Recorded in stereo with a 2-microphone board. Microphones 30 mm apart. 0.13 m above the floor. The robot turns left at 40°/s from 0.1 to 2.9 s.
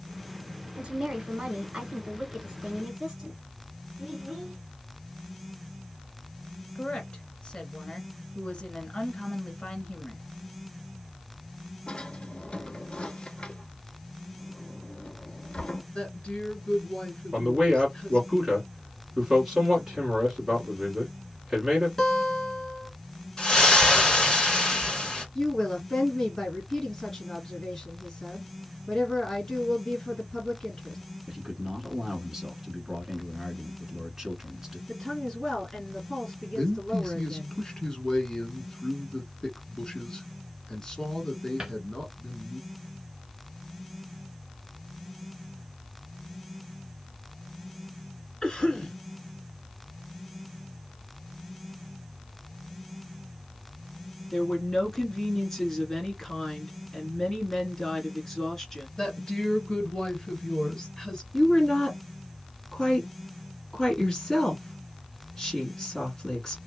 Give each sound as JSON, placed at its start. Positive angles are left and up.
{"t": 0.8, "sound": "a woman speaking", "side_deg": -25, "distance_m": 1.4}
{"t": 4.0, "sound": "a child speaking", "side_deg": -15, "distance_m": 1.4}
{"t": 6.8, "sound": "a woman speaking", "side_deg": 30, "distance_m": 1.2}
{"t": 11.9, "sound": "a drawer", "side_deg": 35, "distance_m": 0.9}
{"t": 15.9, "sound": "a woman speaking", "side_deg": 35, "distance_m": 1.5}
{"t": 17.3, "sound": "a man speaking", "side_deg": -15, "distance_m": 1.3}
{"t": 22.0, "sound": "a guitar", "side_deg": 15, "distance_m": 0.8}
{"t": 23.4, "sound": "a splash", "side_deg": 20, "distance_m": 1.6}
{"t": 25.4, "sound": "a woman speaking", "side_deg": 15, "distance_m": 2.0}
{"t": 31.3, "sound": "a man speaking", "side_deg": -15, "distance_m": 1.1}
{"t": 34.9, "sound": "a woman speaking", "side_deg": 5, "distance_m": 2.0}
{"t": 36.5, "sound": "a man speaking", "side_deg": 20, "distance_m": 1.1}
{"t": 41.6, "sound": "a cupboard door", "side_deg": -25, "distance_m": 1.3}
{"t": 48.4, "sound": "a cough", "side_deg": 25, "distance_m": 1.9}
{"t": 54.3, "sound": "a woman speaking", "side_deg": 10, "distance_m": 1.3}
{"t": 59.0, "sound": "a woman speaking", "side_deg": 25, "distance_m": 1.8}
{"t": 61.3, "sound": "a woman speaking", "side_deg": 15, "distance_m": 1.4}